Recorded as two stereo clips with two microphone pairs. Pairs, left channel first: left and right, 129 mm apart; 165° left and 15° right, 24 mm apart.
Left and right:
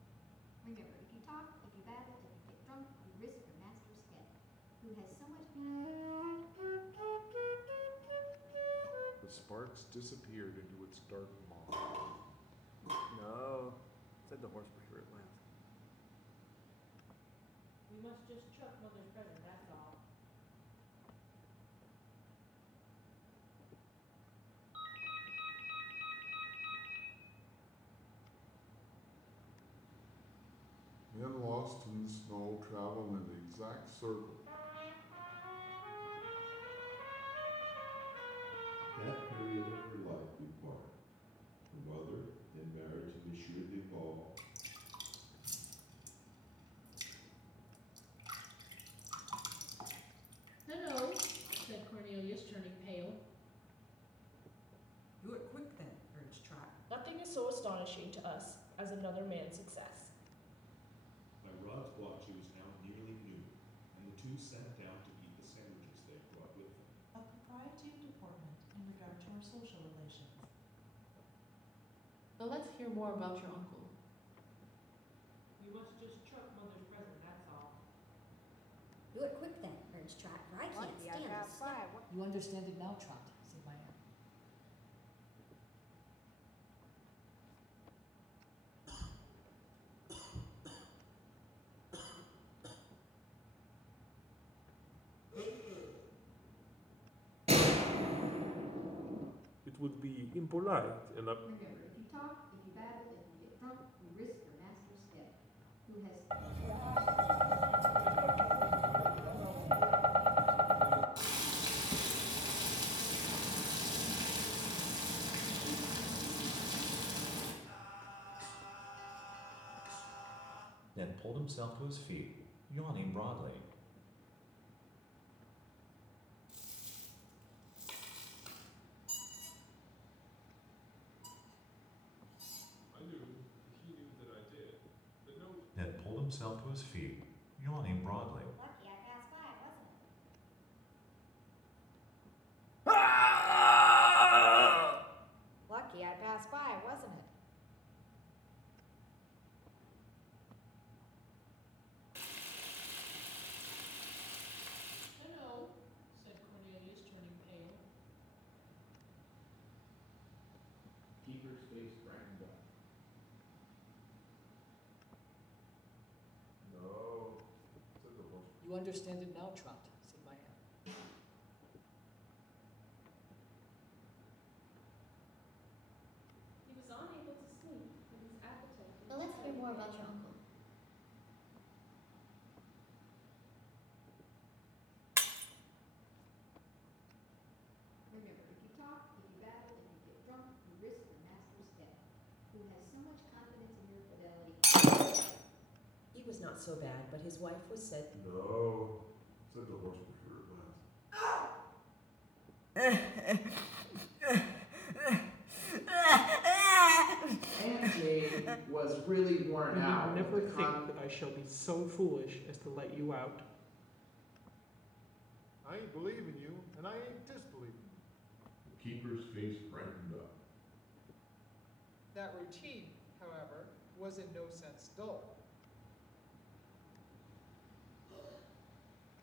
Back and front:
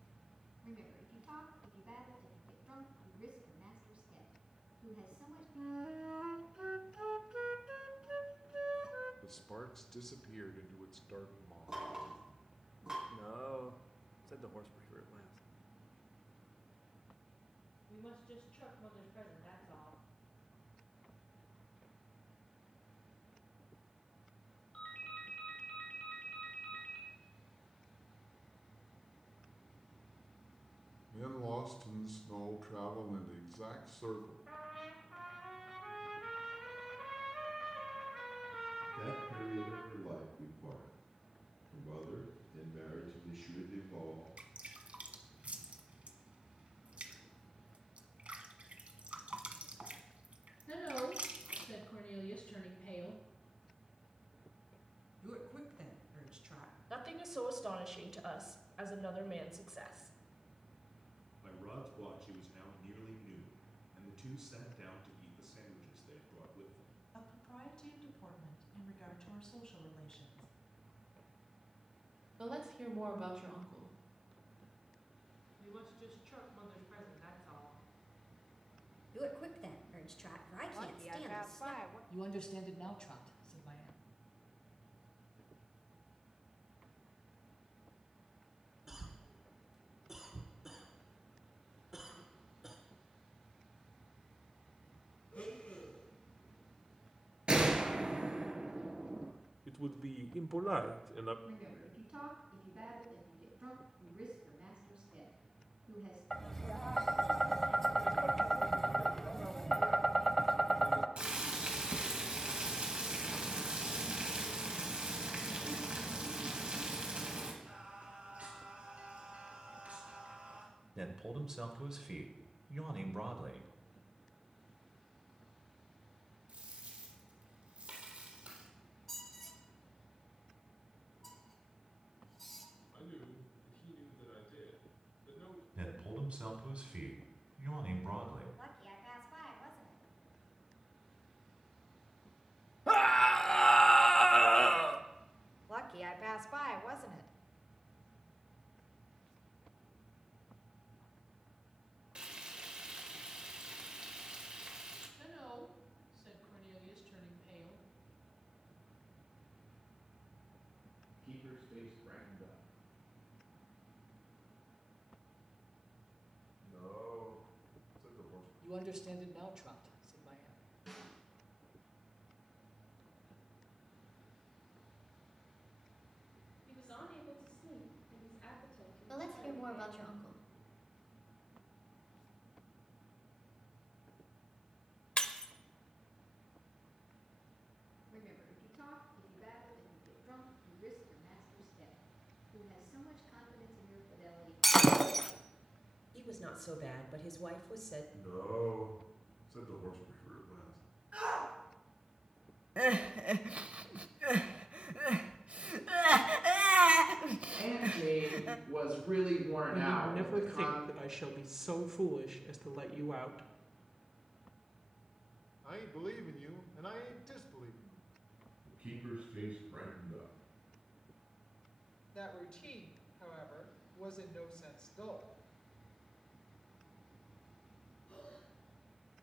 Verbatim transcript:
Remember, if you talk, if you babble, if you get drunk, you risk your master's head, who has so much... The sparks disappeared into its dark maw. No, said the horse breaker at last. We must just chuck Mother's present, that's all. Men lost in the snow travel in the exact circle. That period of her life before her. Her mother, then married to Monsieur de Paul. Hello, said Cornelius, turning pale. Do it quick then, urged Trot. Nothing is so astonishing to us as another man's success. By Rod's watch it was now nearly noon, and the two sat down to eat the sandwiches they had brought with them. A propriety of deportment in regard to our social relations. Now let's hear more about your uncle. We must just chuck Mother's present, that's all. Do it quick then, urged Trot, for I can't what? stand this. You understand it now, Trot, said my aunt. It would be impolite and... Remember, if you talk, if you babble, if you get drunk, you risk your master's head, who has... Then pulled himself to his feet, yawning broadly. Then pulled himself to his feet, yawning broadly. Lucky I passed by, wasn't it? Ah! Lucky I passed by, wasn't it? No, said Cornelius, turning pale. Keeper's face brightened up. No, said the horse. You understand it now, Trot, said my aunt. He was unable to sleep, and his appetite... Well, let's hear more about your uncle. Remember, if you talk, if you babble, if you get drunk, you risk your master's death, who has so much confidence in your fidelity... He was not so bad, but his wife was said... No, said the horse breaker at last. Aunt Jane was really worn you out. You never think con- that I shall be so foolish as to let you out. I ain't believing you, and I ain't disbelieving you. The keeper's face brightened up. That routine, however, was in no sense dull.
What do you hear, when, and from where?
0.6 s a woman speaking: 10° left, 3 m
5.5 s a flute: 70° right, 0.6 m
9.2 s a man speaking: 125° left, 0.9 m
11.7 s knocking: 70° right, 3.5 m
13.1 s a man speaking: 95° left, 0.8 m
17.9 s a woman speaking: 155° right, 7 m
24.7 s a ringtone: 165° right, 2.5 m
31.1 s a man speaking: 115° right, 1.0 m
34.5 s a trumpet: 95° right, 2.5 m
38.8 s a man speaking: 90° right, 4 m
44.4 s dripping: 35° right, 1.1 m
50.7 s a woman speaking: 175° left, 7 m
55.2 s a woman speaking: 20° left, 2.5 m
56.9 s a woman speaking: 85° right, 1.7 m
61.4 s a man speaking: 80° right, 4 m
67.1 s a woman speaking: 140° right, 3.5 m
72.4 s a woman speaking: 10° right, 1.8 m
75.6 s a woman speaking: 85° right, 3.5 m
79.1 s a woman speaking: 130° right, 1.9 m
80.7 s a woman speaking: 105° left, 0.9 m
82.1 s a man speaking: 150° right, 2.5 m
88.9 s a cough: 65° right, 1.1 m
95.3 s a blender: 165° left, 4.5 m
97.5 s a gunshot: 55° right, 1.4 m
99.7 s a man speaking: 65° right, 0.7 m
101.5 s a woman speaking: 20° right, 3 m
106.3 s tapping: 125° right, 0.8 m
111.2 s boiling: 40° right, 2.5 m
117.6 s singing: 10° right, 3.5 m
121.0 s a man speaking: 70° right, 1.7 m
126.5 s a dropped coin: 5° right, 3 m
129.1 s a squeak: 110° right, 1.8 m
132.9 s a man speaking: 175° left, 4.5 m
135.8 s a man speaking: straight ahead, 3 m
138.6 s a woman speaking: 115° right, 3 m
142.9 s a scream: 120° left, 1.0 m
145.7 s a woman speaking: 95° right, 1.1 m
152.2 s frying: 25° right, 1.5 m
155.2 s a woman speaking: 70° right, 3.5 m
161.1 s a man speaking: 35° right, 4.5 m
166.6 s a man speaking: 95° right, 1.7 m
168.6 s a man speaking: straight ahead, 1.4 m
170.9 s a snare drum: 110° right, 3.5 m
176.7 s a woman speaking: 145° right, 7 m
179.1 s a woman speaking: 125° right, 2.5 m
185.2 s breaking glass: 155° right, 0.7 m
188.1 s a woman speaking: 75° right, 5 m
194.6 s breaking glass: 115° right, 0.6 m
196.1 s a woman speaking: 90° left, 1.4 m
198.1 s a man speaking: 110° right, 4 m
201.1 s a shout: 10° right, 4 m
202.8 s crying: 15° right, 0.6 m
207.6 s a woman speaking: 25° right, 4.5 m
209.7 s a woman speaking: 25° right, 1.1 m
215.6 s a man speaking: 145° right, 1.2 m
218.7 s a man speaking: 5° right, 7 m
222.1 s a woman speaking: 175° right, 1.7 m
228.1 s breathing: 175° left, 7.5 m